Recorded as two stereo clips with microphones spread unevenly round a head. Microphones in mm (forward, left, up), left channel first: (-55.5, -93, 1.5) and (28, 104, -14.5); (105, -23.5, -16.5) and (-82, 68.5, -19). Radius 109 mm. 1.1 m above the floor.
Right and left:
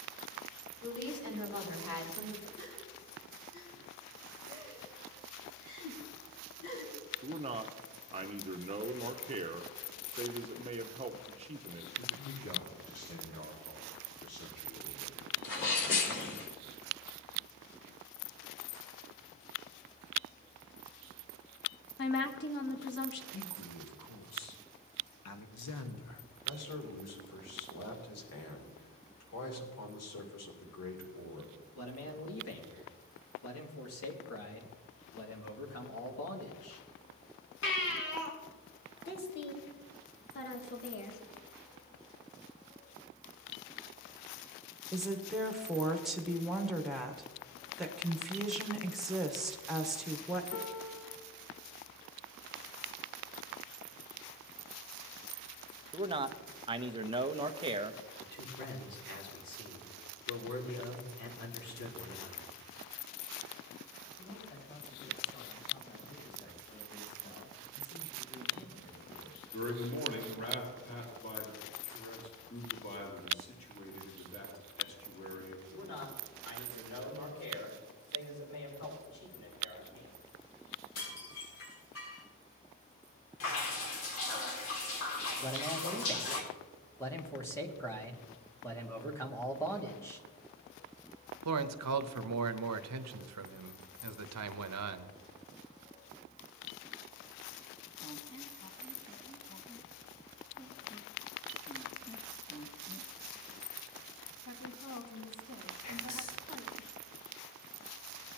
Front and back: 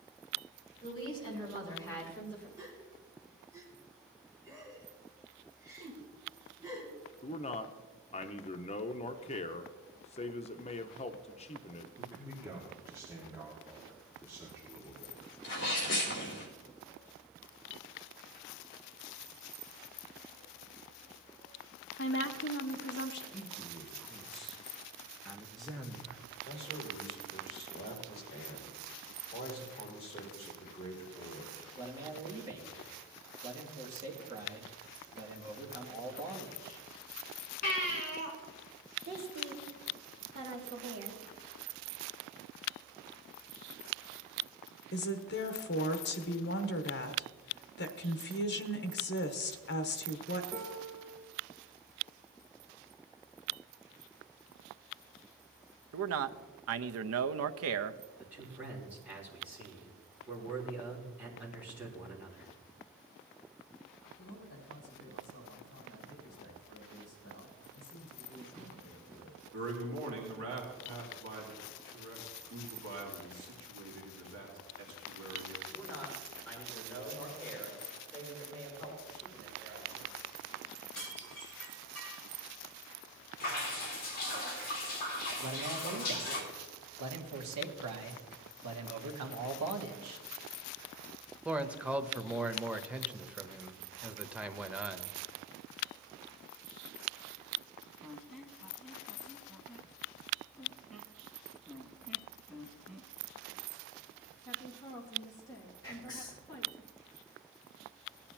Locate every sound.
0.8 s a woman speaking: 95° right, 4.5 m; by 2.5 s 110° right, 3 m
2.6 s a gasp: 130° right, 2.5 m
7.2 s a man speaking: 20° left, 0.6 m
12.0 s a man speaking: 130° right, 1.9 m
15.4 s a sneeze: 70° right, 4.5 m
22.0 s a woman speaking: 70° right, 1.2 m
23.3 s a man speaking: 115° right, 1.4 m
26.4 s a man speaking: 90° right, 3 m
31.8 s a man speaking: 135° right, 2.5 m
37.6 s a baby crying: 80° right, 3.5 m
39.0 s a woman speaking: 160° right, 2.5 m
44.9 s a woman speaking: 15° right, 0.9 m
50.5 s a piano: 105° right, 1.2 m
55.9 s a man speaking: 135° left, 0.7 m
58.2 s a man speaking: 125° right, 3.5 m
64.2 s a man speaking: 65° right, 6 m
69.5 s a man speaking: 175° right, 3 m
75.7 s a man speaking: 110° right, 3.5 m
81.0 s dishes clattering: 110° right, 6.5 m
83.4 s dripping: 80° right, 2.5 m
85.4 s a man speaking: 170° left, 1.6 m
91.5 s a man speaking: 70° left, 0.8 m
98.0 s a squeak: 115° right, 1.1 m
104.5 s a woman speaking: 100° right, 2.5 m
105.8 s whispering: 100° right, 2 m